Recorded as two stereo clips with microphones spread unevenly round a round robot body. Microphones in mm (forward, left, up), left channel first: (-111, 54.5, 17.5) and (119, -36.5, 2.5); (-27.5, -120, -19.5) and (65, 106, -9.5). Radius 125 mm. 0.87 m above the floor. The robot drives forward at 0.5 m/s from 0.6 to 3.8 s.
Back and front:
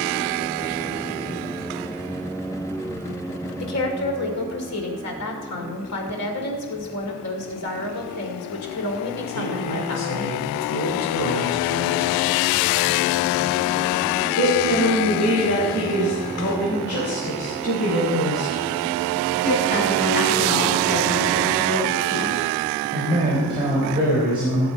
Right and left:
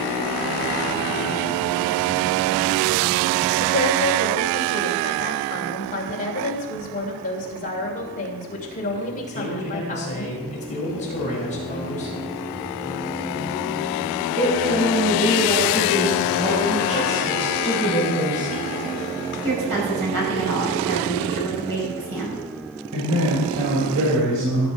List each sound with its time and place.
3.6 s a woman speaking: 170° right, 2.5 m
9.3 s a man speaking: 175° right, 4.5 m
14.4 s a woman speaking: 125° left, 4 m
19.4 s a woman speaking: 110° left, 5.5 m
22.9 s a man speaking: 50° left, 4 m